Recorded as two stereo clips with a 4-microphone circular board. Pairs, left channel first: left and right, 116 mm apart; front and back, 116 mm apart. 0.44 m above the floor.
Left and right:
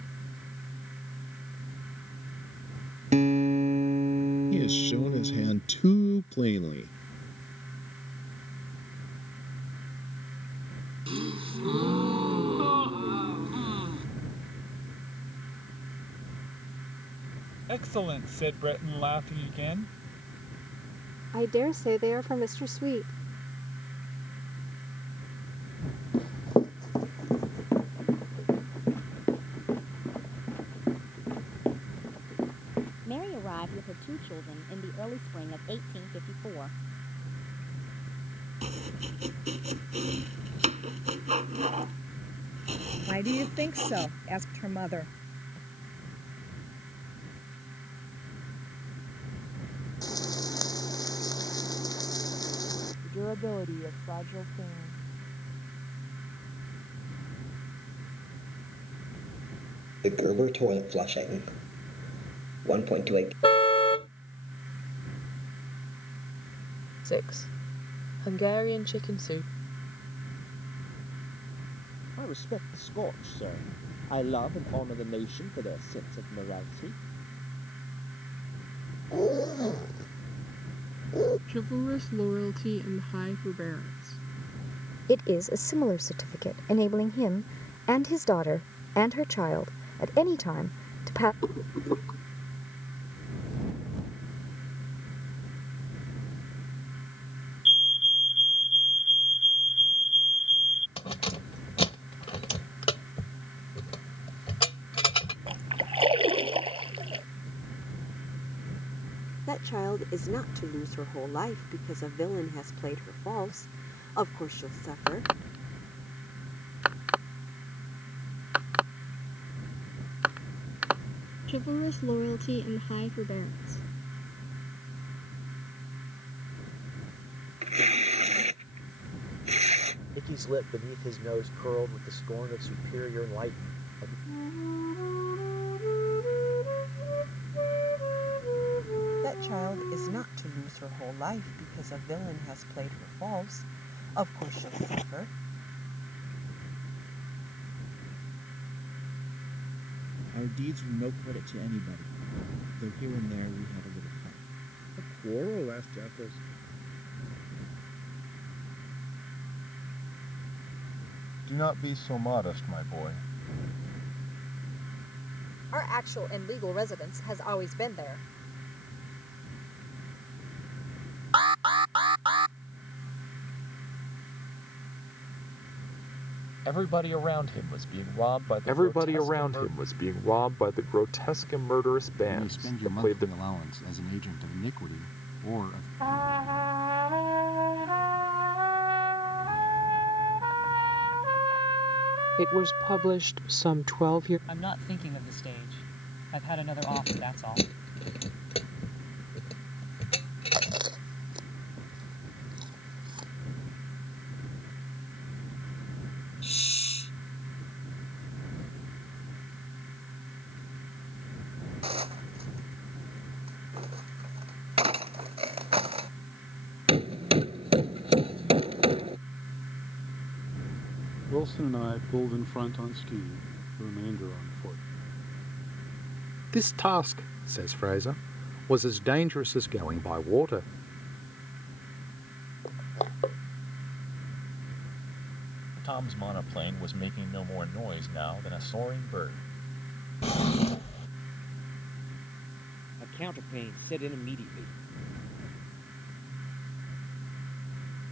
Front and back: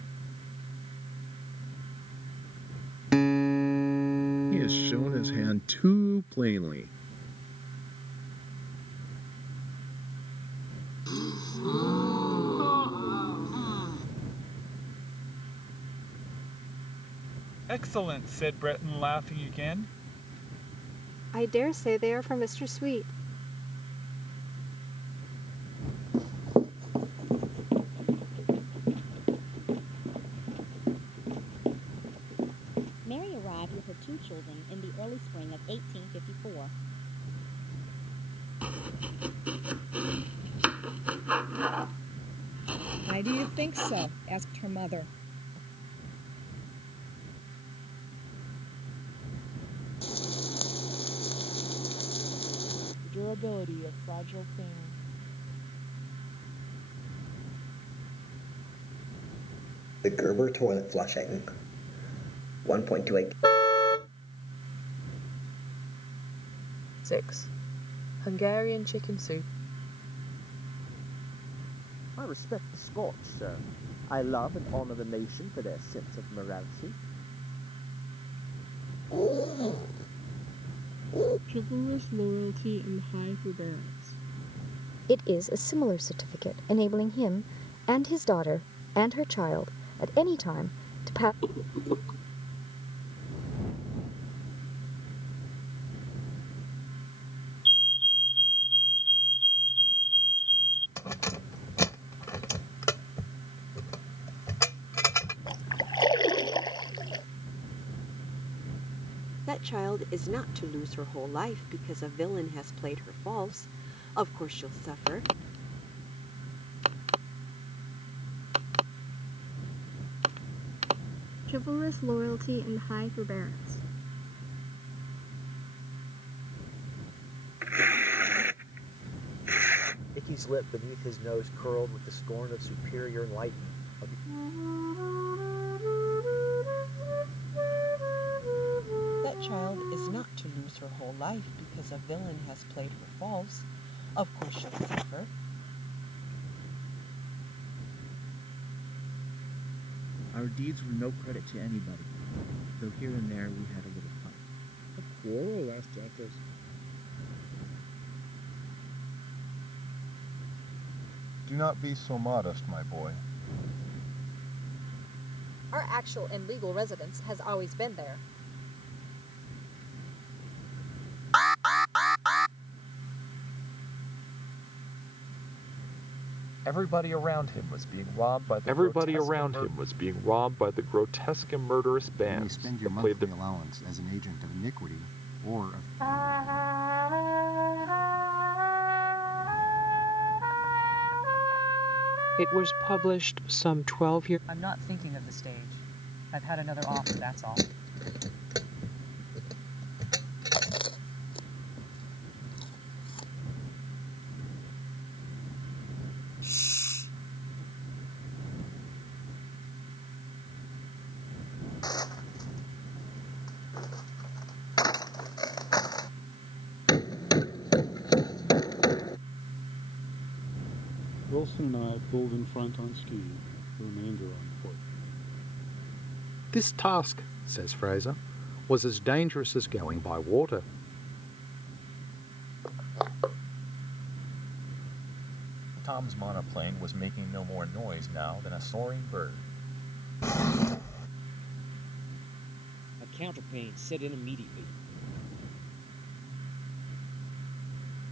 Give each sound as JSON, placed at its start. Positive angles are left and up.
{"t": 3.1, "sound": "a guitar", "azimuth_deg": -95}
{"t": 4.5, "sound": "a man speaking", "azimuth_deg": 105}
{"t": 11.1, "sound": "a gasp", "azimuth_deg": -55}
{"t": 17.7, "sound": "a man speaking", "azimuth_deg": -90}
{"t": 21.3, "sound": "a woman speaking", "azimuth_deg": -90}
{"t": 26.1, "sound": "running footsteps", "azimuth_deg": 125}
{"t": 33.0, "sound": "a woman speaking", "azimuth_deg": 15}
{"t": 38.6, "sound": "chopping", "azimuth_deg": -105}
{"t": 43.1, "sound": "a woman speaking", "azimuth_deg": -160}
{"t": 50.0, "sound": "frying", "azimuth_deg": 35}
{"t": 53.0, "sound": "a woman speaking", "azimuth_deg": 20}
{"t": 60.0, "sound": "a toilet flushing", "azimuth_deg": -65}
{"t": 63.4, "sound": "a car horn", "azimuth_deg": 50}
{"t": 67.0, "sound": "a woman speaking", "azimuth_deg": 50}
{"t": 72.2, "sound": "a man speaking", "azimuth_deg": 65}
{"t": 79.1, "sound": "a zipper", "azimuth_deg": 35}
{"t": 81.5, "sound": "a woman speaking", "azimuth_deg": 180}
{"t": 85.1, "sound": "a woman speaking", "azimuth_deg": 35}
{"t": 91.4, "sound": "a rattle", "azimuth_deg": 30}
{"t": 97.7, "sound": "a fire alarm", "azimuth_deg": -80}
{"t": 101.0, "sound": "keys jangling", "azimuth_deg": 60}
{"t": 105.5, "sound": "a splash", "azimuth_deg": -50}
{"t": 109.5, "sound": "a woman speaking", "azimuth_deg": 105}
{"t": 115.1, "sound": "an alarm clock", "azimuth_deg": -165}
{"t": 121.5, "sound": "a woman speaking", "azimuth_deg": 110}
{"t": 127.6, "sound": "tearing paper", "azimuth_deg": -110}
{"t": 130.2, "sound": "a man speaking", "azimuth_deg": -50}
{"t": 134.3, "sound": "a flute", "azimuth_deg": 120}
{"t": 139.2, "sound": "a woman speaking", "azimuth_deg": -30}
{"t": 144.4, "sound": "writing", "azimuth_deg": 95}
{"t": 150.3, "sound": "a man speaking", "azimuth_deg": -80}
{"t": 155.0, "sound": "a man speaking", "azimuth_deg": -170}
{"t": 161.5, "sound": "a man speaking", "azimuth_deg": 130}
{"t": 165.7, "sound": "a woman speaking", "azimuth_deg": 140}
{"t": 171.3, "sound": "an alarm", "azimuth_deg": -95}
{"t": 176.7, "sound": "a man speaking", "azimuth_deg": 55}
{"t": 178.7, "sound": "a man speaking", "azimuth_deg": 120}
{"t": 182.3, "sound": "a man speaking", "azimuth_deg": 125}
{"t": 186.0, "sound": "a trumpet", "azimuth_deg": -130}
{"t": 192.4, "sound": "a woman speaking", "azimuth_deg": -75}
{"t": 194.5, "sound": "a man speaking", "azimuth_deg": 125}
{"t": 196.8, "sound": "keys jangling", "azimuth_deg": 125}
{"t": 200.5, "sound": "chewing", "azimuth_deg": -40}
{"t": 206.4, "sound": "a hiss", "azimuth_deg": 65}
{"t": 211.8, "sound": "dishes clattering", "azimuth_deg": -55}
{"t": 216.9, "sound": "hammering", "azimuth_deg": -55}
{"t": 221.3, "sound": "a man speaking", "azimuth_deg": 0}
{"t": 226.5, "sound": "a man speaking", "azimuth_deg": -45}
{"t": 232.7, "sound": "crushing", "azimuth_deg": 95}
{"t": 235.8, "sound": "a man speaking", "azimuth_deg": 125}
{"t": 240.2, "sound": "a drawer", "azimuth_deg": 65}
{"t": 243.0, "sound": "a man speaking", "azimuth_deg": 165}